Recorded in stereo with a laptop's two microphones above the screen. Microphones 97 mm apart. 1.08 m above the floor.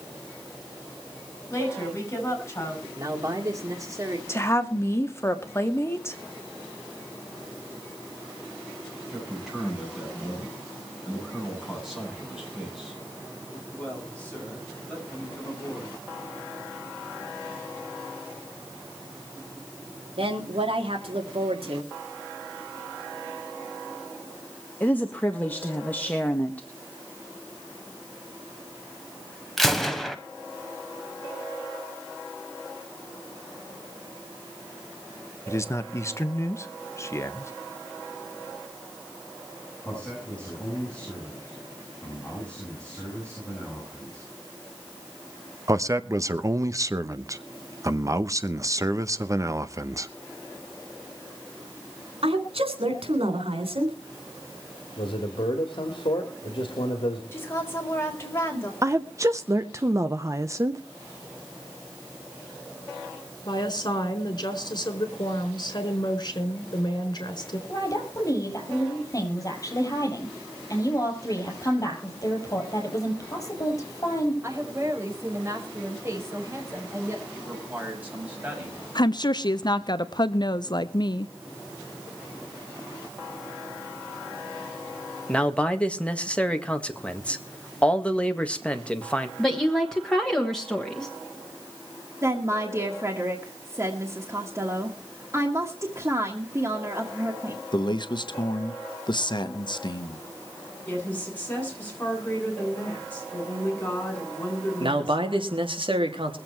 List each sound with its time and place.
1.5 s a woman speaking: 25° left (ahead or behind), 8.5 m
3.0 s a man speaking: 40° right (ahead or behind), 1.6 m
4.3 s a woman speaking: 25° left (ahead or behind), 2.0 m
9.1 s a man speaking: 5° right (ahead or behind), 9.5 m
13.7 s a man speaking: 15° left (ahead or behind), 9.5 m
20.2 s a woman speaking: 80° right, 2 m
24.8 s a woman speaking: 15° left (ahead or behind), 1.5 m
29.6 s a gunshot: 5° left (ahead or behind), 1.1 m
35.5 s a man speaking: 30° left (ahead or behind), 1.1 m
39.8 s a man speaking: 10° left (ahead or behind), 9.5 m
45.7 s a man speaking: 35° right (ahead or behind), 0.9 m
52.2 s a woman speaking: 80° right, 3 m
55.0 s a man speaking: 60° left (ahead or behind), 2 m
57.3 s a woman speaking: 25° left (ahead or behind), 5 m
58.8 s a woman speaking: 30° right (ahead or behind), 0.6 m
63.5 s a woman speaking: 45° left (ahead or behind), 4 m
67.7 s a woman speaking: 35° left (ahead or behind), 7.5 m
74.4 s a woman speaking: 30° right (ahead or behind), 5.5 m
77.3 s a man speaking: 15° right (ahead or behind), 8 m
79.0 s a woman speaking: 45° left (ahead or behind), 0.6 m
85.3 s a man speaking: 10° left (ahead or behind), 1.8 m
89.4 s a woman speaking: 5° left (ahead or behind), 1.2 m
92.2 s a woman speaking: 30° right (ahead or behind), 1.4 m
97.7 s a man speaking: 50° left (ahead or behind), 0.9 m
100.9 s a woman speaking: 20° left (ahead or behind), 9.5 m
104.8 s a man speaking: 65° right (ahead or behind), 2.5 m